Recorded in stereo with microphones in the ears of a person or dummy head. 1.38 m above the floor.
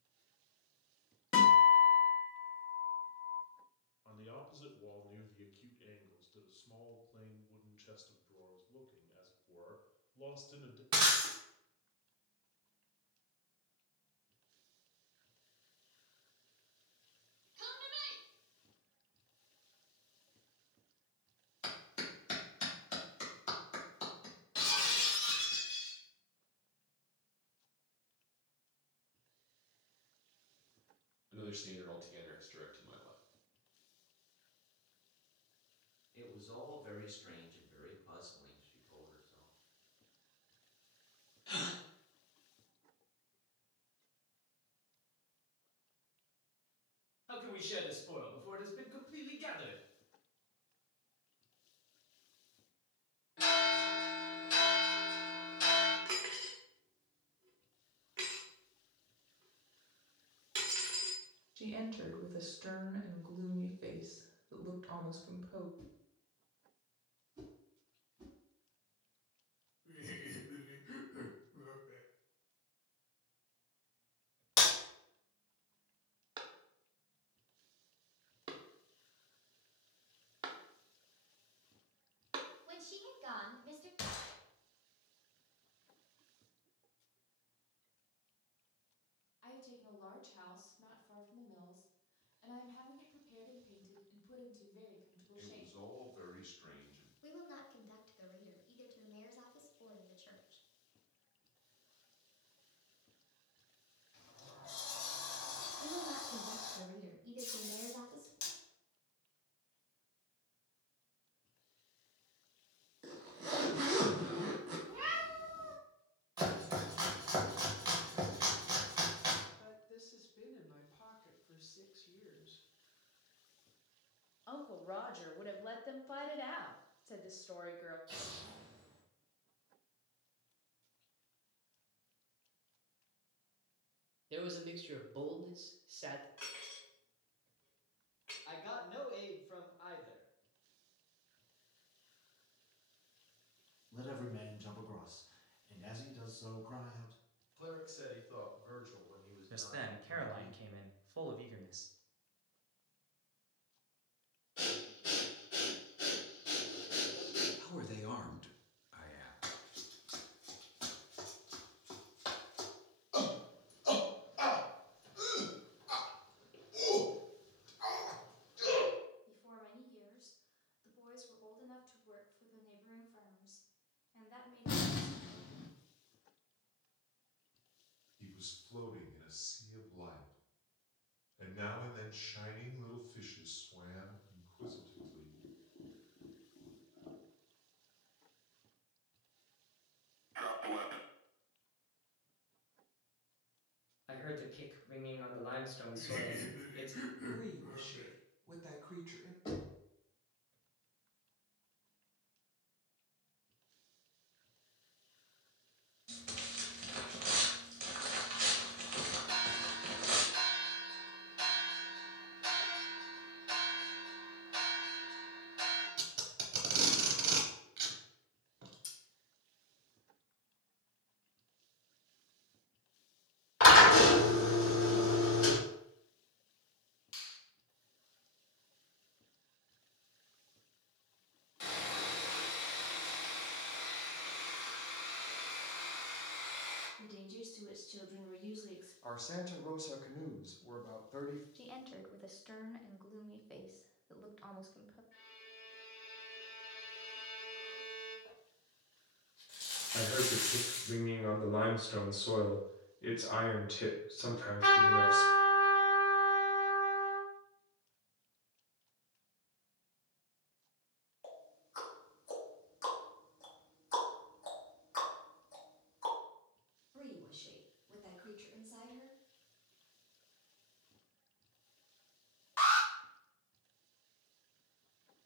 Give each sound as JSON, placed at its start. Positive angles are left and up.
{"t": 1.3, "sound": "a guitar", "side_deg": 20, "distance_m": 0.8}
{"t": 4.0, "sound": "a man speaking", "side_deg": 35, "distance_m": 0.8}
{"t": 10.9, "sound": "breaking glass", "side_deg": -25, "distance_m": 0.5}
{"t": 17.6, "sound": "a woman speaking", "side_deg": -50, "distance_m": 0.9}
{"t": 21.6, "sound": "a clap", "side_deg": 40, "distance_m": 1.0}
{"t": 24.6, "sound": "breaking glass", "side_deg": 20, "distance_m": 0.6}
{"t": 31.3, "sound": "a man speaking", "side_deg": -15, "distance_m": 1.2}
{"t": 36.1, "sound": "a man speaking", "side_deg": 45, "distance_m": 1.2}
{"t": 41.5, "sound": "a gasp", "side_deg": 25, "distance_m": 0.6}
{"t": 47.3, "sound": "a man speaking", "side_deg": 75, "distance_m": 1.7}
{"t": 53.4, "sound": "a bell", "side_deg": 55, "distance_m": 1.7}
{"t": 56.0, "sound": "cutlery clinking", "side_deg": -25, "distance_m": 0.7}
{"t": 61.6, "sound": "a woman speaking", "side_deg": -55, "distance_m": 0.6}
{"t": 65.8, "sound": "a whoosh", "side_deg": -20, "distance_m": 1.1}
{"t": 69.8, "sound": "laughter", "side_deg": 75, "distance_m": 1.4}
{"t": 74.6, "sound": "breaking glass", "side_deg": 70, "distance_m": 1.6}
{"t": 76.4, "sound": "a clap", "side_deg": -30, "distance_m": 0.5}
{"t": 82.7, "sound": "a woman speaking", "side_deg": -30, "distance_m": 0.7}
{"t": 84.0, "sound": "a gunshot", "side_deg": 70, "distance_m": 0.7}
{"t": 89.4, "sound": "a woman speaking", "side_deg": 70, "distance_m": 1.5}
{"t": 95.3, "sound": "a man speaking", "side_deg": 75, "distance_m": 1.8}
{"t": 97.2, "sound": "a woman speaking", "side_deg": 75, "distance_m": 1.0}
{"t": 104.1, "sound": "a sliding door", "side_deg": 70, "distance_m": 0.7}
{"t": 105.8, "sound": "a woman speaking", "side_deg": -50, "distance_m": 0.7}
{"t": 107.4, "sound": "tape being pulled", "side_deg": 80, "distance_m": 1.9}
{"t": 113.0, "sound": "a zipper", "side_deg": -35, "distance_m": 0.9}
{"t": 114.9, "sound": "a cat meowing", "side_deg": -15, "distance_m": 0.6}
{"t": 116.4, "sound": "chopping", "side_deg": -20, "distance_m": 0.8}
{"t": 119.6, "sound": "a woman speaking", "side_deg": 70, "distance_m": 1.4}
{"t": 124.5, "sound": "a woman speaking", "side_deg": 15, "distance_m": 0.6}
{"t": 128.1, "sound": "an explosion", "side_deg": -30, "distance_m": 0.8}
{"t": 134.3, "sound": "a man speaking", "side_deg": -35, "distance_m": 0.7}
{"t": 136.4, "sound": "cutlery clinking", "side_deg": 10, "distance_m": 1.4}
{"t": 138.4, "sound": "a man speaking", "side_deg": 35, "distance_m": 0.9}
{"t": 143.9, "sound": "a man speaking", "side_deg": 60, "distance_m": 1.8}
{"t": 147.6, "sound": "a man speaking", "side_deg": 65, "distance_m": 1.8}
{"t": 149.5, "sound": "a man speaking", "side_deg": -65, "distance_m": 0.6}
{"t": 154.6, "sound": "breathing", "side_deg": 50, "distance_m": 1.4}
{"t": 157.6, "sound": "a man speaking", "side_deg": 45, "distance_m": 0.6}
{"t": 159.4, "sound": "running footsteps", "side_deg": -5, "distance_m": 1.5}
{"t": 163.1, "sound": "a shout", "side_deg": 80, "distance_m": 1.9}
{"t": 169.3, "sound": "a woman speaking", "side_deg": 50, "distance_m": 1.3}
{"t": 174.7, "sound": "an explosion", "side_deg": 50, "distance_m": 0.6}
{"t": 178.2, "sound": "a man speaking", "side_deg": 85, "distance_m": 1.8}
{"t": 184.6, "sound": "tapping", "side_deg": 50, "distance_m": 0.7}
{"t": 190.3, "sound": "a man speaking", "side_deg": -70, "distance_m": 0.6}
{"t": 194.1, "sound": "a man speaking", "side_deg": 80, "distance_m": 0.9}
{"t": 195.9, "sound": "laughter", "side_deg": 50, "distance_m": 1.1}
{"t": 197.3, "sound": "a woman speaking", "side_deg": -15, "distance_m": 1.2}
{"t": 199.4, "sound": "knocking", "side_deg": 30, "distance_m": 1.0}
{"t": 206.1, "sound": "tearing paper", "side_deg": -40, "distance_m": 0.6}
{"t": 209.2, "sound": "a bell", "side_deg": -25, "distance_m": 0.7}
{"t": 216.0, "sound": "tape being pulled", "side_deg": -60, "distance_m": 0.7}
{"t": 218.8, "sound": "scissors", "side_deg": 65, "distance_m": 1.6}
{"t": 223.6, "sound": "a drill", "side_deg": 60, "distance_m": 2.0}
{"t": 227.1, "sound": "a finger snap", "side_deg": 20, "distance_m": 0.7}
{"t": 231.6, "sound": "sawing", "side_deg": 50, "distance_m": 1.4}
{"t": 237.0, "sound": "a woman speaking", "side_deg": 30, "distance_m": 0.9}
{"t": 239.0, "sound": "a man speaking", "side_deg": 20, "distance_m": 0.6}
{"t": 241.6, "sound": "a woman speaking", "side_deg": 0, "distance_m": 0.5}
{"t": 245.1, "sound": "a violin", "side_deg": 50, "distance_m": 1.8}
{"t": 248.2, "sound": "crumpling", "side_deg": 30, "distance_m": 0.9}
{"t": 249.9, "sound": "a man speaking", "side_deg": 40, "distance_m": 1.0}
{"t": 254.2, "sound": "a trumpet", "side_deg": 55, "distance_m": 1.6}
{"t": 261.2, "sound": "ticking", "side_deg": 40, "distance_m": 1.1}
{"t": 266.9, "sound": "a woman speaking", "side_deg": -15, "distance_m": 1.0}
{"t": 272.6, "sound": "an alarm", "side_deg": 10, "distance_m": 0.6}